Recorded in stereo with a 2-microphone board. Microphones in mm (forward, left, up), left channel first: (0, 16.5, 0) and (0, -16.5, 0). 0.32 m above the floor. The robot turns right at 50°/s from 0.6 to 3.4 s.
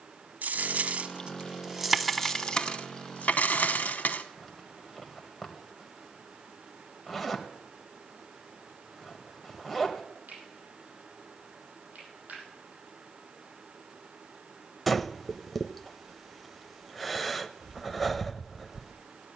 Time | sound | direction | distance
0.4 | a dropped coin | 65° right (ahead or behind) | 0.9 m
4.4 | a zipper | centre (ahead or behind) | 1.8 m
10.3 | cutlery clinking | 70° right (ahead or behind) | 7.5 m
14.9 | breathing | centre (ahead or behind) | 0.8 m